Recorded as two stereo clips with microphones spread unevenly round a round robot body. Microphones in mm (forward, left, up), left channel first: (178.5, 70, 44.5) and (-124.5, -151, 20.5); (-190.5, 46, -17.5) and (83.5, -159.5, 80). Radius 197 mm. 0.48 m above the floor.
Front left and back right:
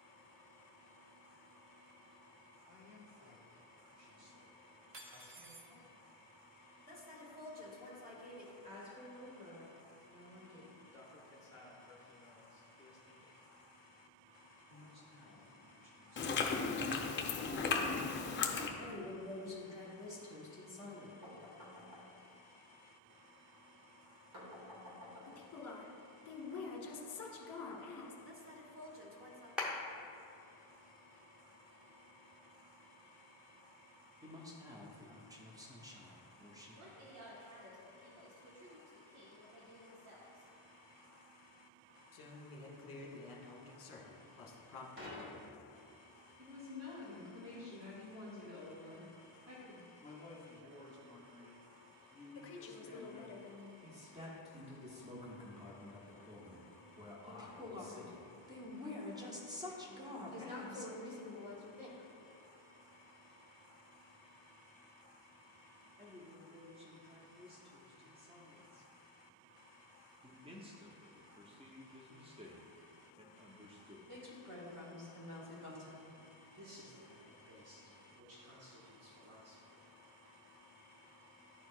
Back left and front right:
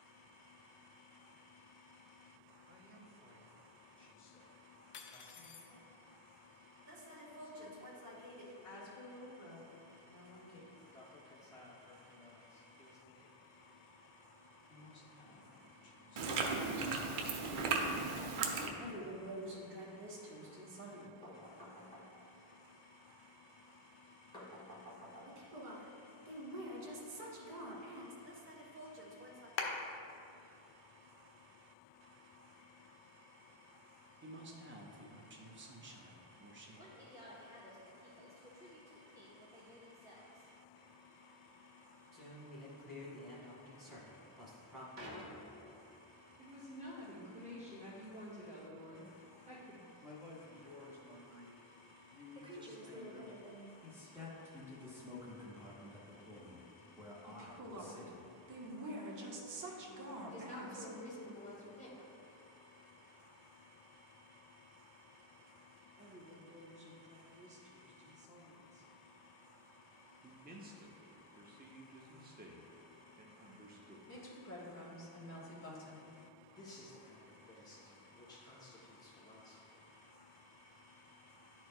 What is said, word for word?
I am full, she said. I can't help. Thus that effulgence, once I gave it, as we will grow, no one did. The doctor kept silent for a few minutes. He was thinking. He was everyone knows who drank this toast in silence. People are, they wear just such garb as thus that effulgence, once I... We must have the luxury of sunshine, or she... What idiotic habit of the people is to attribute to the heat what they do themselves? Soon we then cleared the end-haunted circle, plus the property. It was not an inclination that we wanted, elder one. I could... My wife and yours, Marguerite. The creature was little better than... He stepped into the smoking compartment of the building, where I was sitting. They wear just such garb. Is not so reasonable as you think. Everyone knows you drank this toast in silence. He instantly perceived his mistake and understood. Mixed with breadcrumbs and melted butter. This is the kind of place which constitutes philosophy.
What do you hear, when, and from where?
2.7 s a man speaking: 95° right, 1.5 m; by 5.9 s 155° right, 4.5 m
4.9 s cutlery clinking: 170° left, 0.6 m
6.9 s a woman speaking: 80° right, 2 m
8.6 s a woman speaking: 145° left, 1.7 m
10.8 s a man speaking: 115° left, 0.8 m
14.7 s a man speaking: straight behind, 2 m
16.2 s chewing: 30° right, 0.7 m
18.8 s a woman speaking: 85° right, 1.3 m
21.2 s knocking: 150° right, 1.4 m
25.3 s a woman speaking: 5° right, 1.3 m
28.2 s a woman speaking: 100° right, 1.0 m
29.6 s a clap: 135° left, 0.7 m
34.2 s a man speaking: 90° right, 0.7 m
36.8 s a woman speaking: 130° right, 1.1 m
42.1 s a man speaking: 75° left, 1.1 m
45.0 s dishes clattering: 85° right, 1.8 m
46.4 s a woman speaking: 115° right, 1.4 m
50.0 s a man speaking: 80° left, 1.2 m
52.4 s a woman speaking: 55° left, 0.7 m
53.8 s a man speaking: 155° right, 1.1 m
57.3 s a woman speaking: 70° right, 1.2 m
60.3 s a woman speaking: 155° right, 2 m
66.0 s a woman speaking: 115° right, 0.8 m
70.2 s a man speaking: 105° right, 0.7 m
74.1 s a woman speaking: 175° right, 1.9 m
76.6 s a man speaking: 160° right, 0.9 m